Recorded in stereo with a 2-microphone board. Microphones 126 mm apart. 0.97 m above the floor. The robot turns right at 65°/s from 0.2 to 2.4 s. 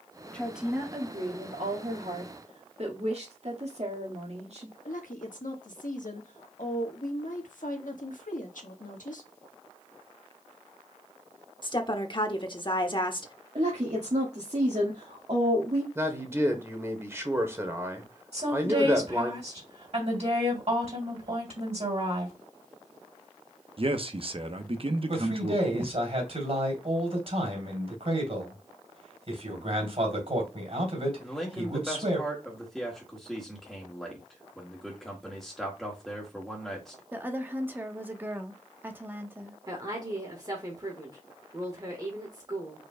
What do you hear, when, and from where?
0.3 s a woman speaking: 170° left, 1.8 m; by 4.8 s 55° right, 1.8 m
4.8 s a woman speaking: 85° left, 1.5 m
11.6 s a woman speaking: 40° left (ahead or behind), 1.0 m
13.6 s a woman speaking: 60° right (ahead or behind), 1.7 m
15.9 s a man speaking: 20° right (ahead or behind), 1.4 m
18.3 s a woman speaking: 55° right (ahead or behind), 3 m
23.8 s a man speaking: 45° right (ahead or behind), 0.7 m
25.1 s a man speaking: 50° right (ahead or behind), 2.5 m
31.2 s a man speaking: centre (ahead or behind), 1.4 m
37.1 s a woman speaking: 15° right (ahead or behind), 0.9 m
39.7 s a woman speaking: 30° right (ahead or behind), 1.3 m